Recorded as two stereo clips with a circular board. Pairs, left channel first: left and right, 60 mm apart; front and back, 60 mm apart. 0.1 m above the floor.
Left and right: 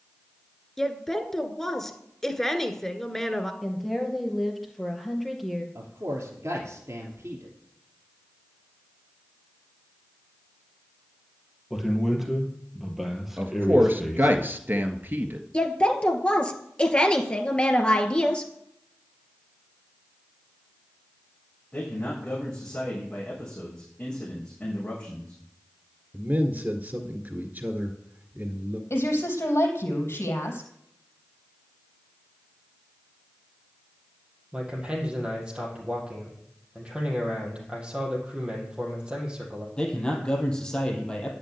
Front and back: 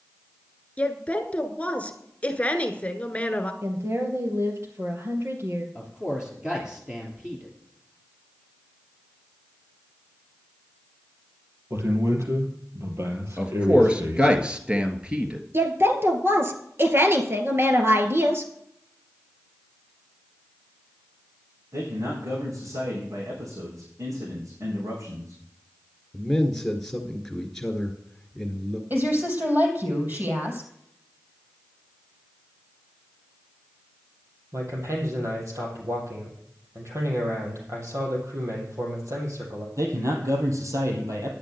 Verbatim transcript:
Yet Benda was, if anything, a man of And there they lived for a hundred years. Of course, Geist stampeded. But in winter, the vast Of course, space... Geist stampeded. Yet Benda was, if anything, a man of ideas. They cannot govern society by episodes, incidents, and eruptions. The men said something to each other in look. Is your sister like you? She asked. My companions and I stopped walking, and turning around, I saw the crewmen form a semicircle. They cannot govern society by episodes.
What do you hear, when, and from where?
0.8 s a woman speaking: 15° left, 1.3 m
3.6 s a woman speaking: straight behind, 2.5 m
5.8 s a man speaking: 105° right, 3 m
11.7 s a man speaking: 175° right, 3 m
13.4 s a man speaking: 115° right, 1.5 m
15.5 s a woman speaking: 155° left, 2.0 m
21.7 s a man speaking: 165° left, 5 m
26.1 s a man speaking: 75° right, 1.8 m
28.9 s a woman speaking: 125° left, 3.5 m
34.5 s a man speaking: 160° right, 4 m
39.8 s a man speaking: 165° left, 3 m